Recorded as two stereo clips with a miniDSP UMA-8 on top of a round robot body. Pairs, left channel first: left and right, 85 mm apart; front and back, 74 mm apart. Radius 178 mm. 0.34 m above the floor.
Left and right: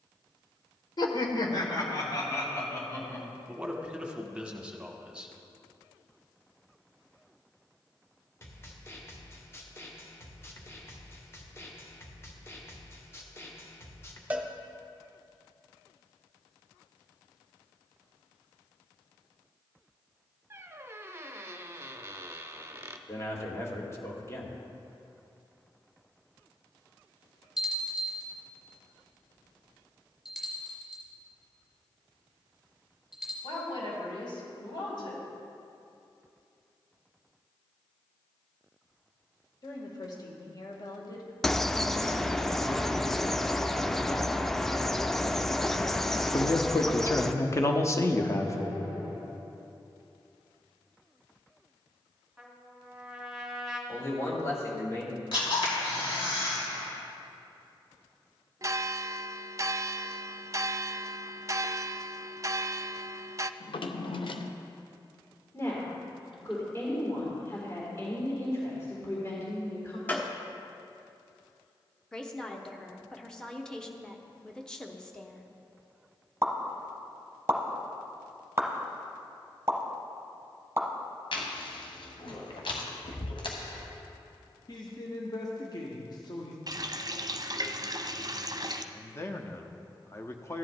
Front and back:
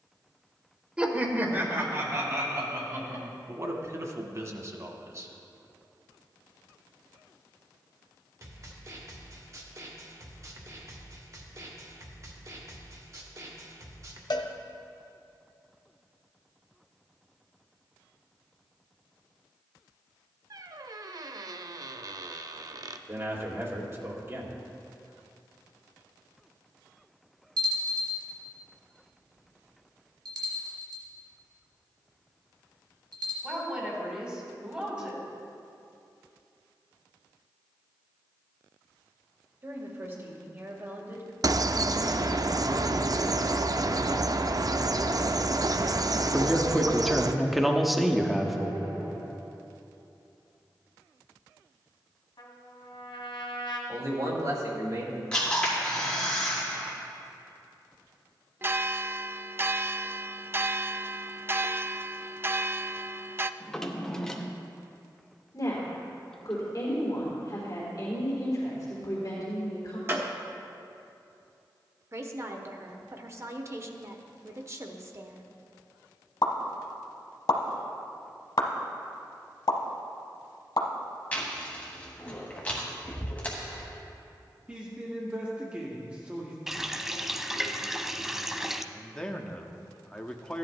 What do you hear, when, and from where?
1.0 s laughter: 105° left, 1.5 m; by 3.3 s 145° left, 3 m
3.5 s a man speaking: 160° right, 1.5 m
8.4 s a snare drum: 145° left, 1.5 m
14.3 s a cowbell: 20° right, 0.9 m
20.5 s a squeak: 150° right, 0.7 m
23.1 s a man speaking: 135° left, 2 m
27.6 s a bell: 175° right, 3.5 m
33.4 s a woman speaking: 100° left, 4 m
39.6 s a woman speaking: 125° left, 2 m
41.4 s a bird: 175° left, 0.6 m
46.3 s a man speaking: 90° left, 1.0 m
52.4 s a trumpet: 5° right, 1.7 m
53.9 s a man speaking: 145° left, 3 m
55.3 s a camera shutter: 75° left, 3.5 m
58.6 s a bell: 130° right, 0.5 m
63.6 s a drawer: 80° left, 0.8 m
65.5 s a woman speaking: 40° left, 3.5 m
70.1 s a gunshot: 150° left, 1.4 m
72.1 s a woman speaking: 170° left, 1.3 m
76.4 s a pop: 30° right, 1.0 m
81.3 s chewing: 70° left, 1.4 m
84.7 s a man speaking: 110° left, 1.3 m
86.7 s a running tap: 95° right, 0.8 m
88.9 s a man speaking: 70° left, 1.0 m